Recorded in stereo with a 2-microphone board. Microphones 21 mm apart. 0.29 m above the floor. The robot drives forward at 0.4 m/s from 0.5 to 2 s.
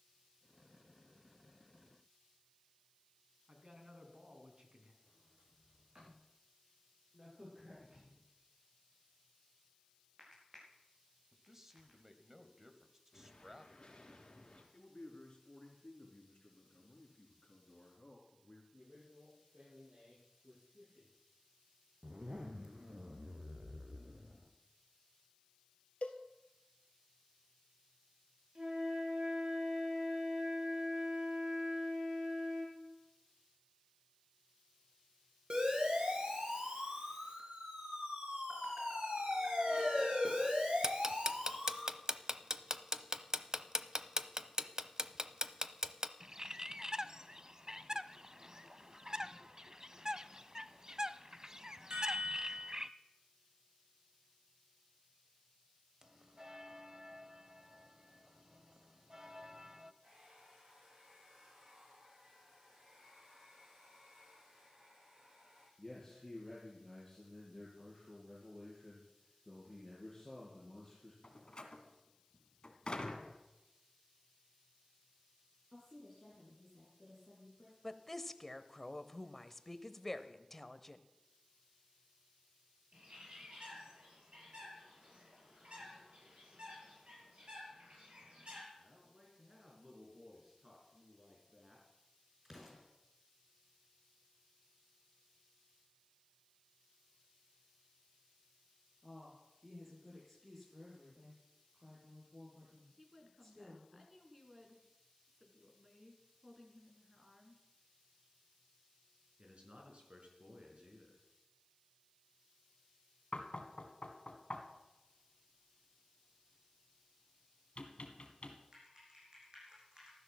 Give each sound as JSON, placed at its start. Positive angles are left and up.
{"t": 3.5, "sound": "a man speaking", "side_deg": -55, "distance_m": 3.0}
{"t": 5.0, "sound": "a sliding door", "side_deg": -65, "distance_m": 9.0}
{"t": 7.1, "sound": "a crack", "side_deg": -35, "distance_m": 7.5}
{"t": 11.3, "sound": "a man speaking", "side_deg": -15, "distance_m": 1.4}
{"t": 13.1, "sound": "an explosion", "side_deg": 45, "distance_m": 4.0}
{"t": 14.7, "sound": "a man speaking", "side_deg": 50, "distance_m": 4.0}
{"t": 18.7, "sound": "a man speaking", "side_deg": -65, "distance_m": 9.5}
{"t": 22.0, "sound": "a zipper", "side_deg": -45, "distance_m": 2.5}
{"t": 26.0, "sound": "a cowbell", "side_deg": 75, "distance_m": 1.6}
{"t": 28.6, "sound": "a flute", "side_deg": -55, "distance_m": 5.5}
{"t": 35.5, "sound": "a siren", "side_deg": -60, "distance_m": 5.0}
{"t": 40.8, "sound": "ticking", "side_deg": -25, "distance_m": 0.7}
{"t": 46.2, "sound": "a bird", "side_deg": -35, "distance_m": 0.5}
{"t": 51.9, "sound": "a chime", "side_deg": -45, "distance_m": 4.5}
{"t": 56.0, "sound": "a bell", "side_deg": -25, "distance_m": 0.8}
{"t": 60.0, "sound": "a hair dryer", "side_deg": -55, "distance_m": 7.0}
{"t": 65.8, "sound": "a man speaking", "side_deg": 15, "distance_m": 4.5}
{"t": 71.2, "sound": "a door slam", "side_deg": 45, "distance_m": 2.0}
{"t": 75.7, "sound": "a woman speaking", "side_deg": 5, "distance_m": 7.5}
{"t": 77.8, "sound": "a woman speaking", "side_deg": 15, "distance_m": 0.9}
{"t": 82.9, "sound": "a bird", "side_deg": -55, "distance_m": 8.0}
{"t": 88.7, "sound": "a man speaking", "side_deg": -10, "distance_m": 3.5}
{"t": 92.5, "sound": "an explosion", "side_deg": -10, "distance_m": 4.0}
{"t": 99.0, "sound": "a woman speaking", "side_deg": 0, "distance_m": 9.0}
{"t": 103.0, "sound": "a woman speaking", "side_deg": -5, "distance_m": 3.5}
{"t": 109.4, "sound": "a man speaking", "side_deg": -70, "distance_m": 4.5}
{"t": 113.3, "sound": "knocking", "side_deg": 65, "distance_m": 2.0}
{"t": 118.7, "sound": "typing on a keyboard", "side_deg": -35, "distance_m": 7.0}